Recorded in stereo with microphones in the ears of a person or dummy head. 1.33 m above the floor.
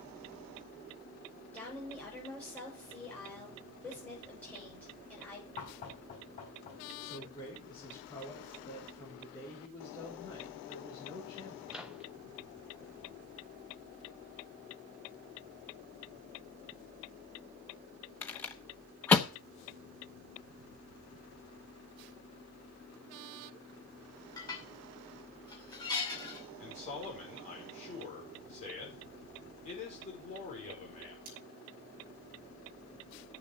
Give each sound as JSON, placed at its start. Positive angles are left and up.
{"t": 1.5, "sound": "a woman speaking", "side_deg": 10, "distance_m": 6.0}
{"t": 5.6, "sound": "knocking", "side_deg": 35, "distance_m": 5.0}
{"t": 7.0, "sound": "a man speaking", "side_deg": 20, "distance_m": 4.0}
{"t": 11.7, "sound": "a microwave", "side_deg": -10, "distance_m": 0.8}
{"t": 18.2, "sound": "a rattle", "side_deg": 10, "distance_m": 0.9}
{"t": 24.4, "sound": "dishes clattering", "side_deg": 20, "distance_m": 3.0}
{"t": 26.6, "sound": "a man speaking", "side_deg": 35, "distance_m": 5.0}
{"t": 31.2, "sound": "cutlery clinking", "side_deg": -45, "distance_m": 3.0}